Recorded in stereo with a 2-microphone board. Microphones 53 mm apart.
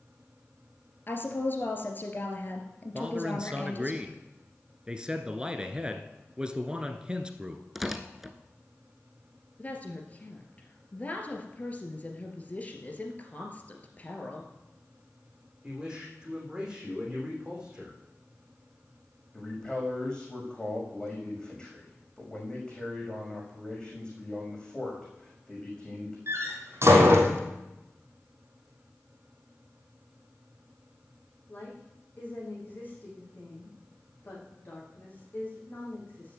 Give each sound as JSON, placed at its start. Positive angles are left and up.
{"t": 1.1, "sound": "a woman speaking", "side_deg": 40, "distance_m": 2.0}
{"t": 2.9, "sound": "a man speaking", "side_deg": -15, "distance_m": 1.2}
{"t": 7.8, "sound": "tearing paper", "side_deg": -5, "distance_m": 1.1}
{"t": 9.6, "sound": "a woman speaking", "side_deg": 30, "distance_m": 2.0}
{"t": 15.6, "sound": "a man speaking", "side_deg": -15, "distance_m": 5.0}
{"t": 19.3, "sound": "a man speaking", "side_deg": 15, "distance_m": 6.0}
{"t": 26.3, "sound": "a door slam", "side_deg": -55, "distance_m": 3.0}
{"t": 31.5, "sound": "a woman speaking", "side_deg": 35, "distance_m": 6.0}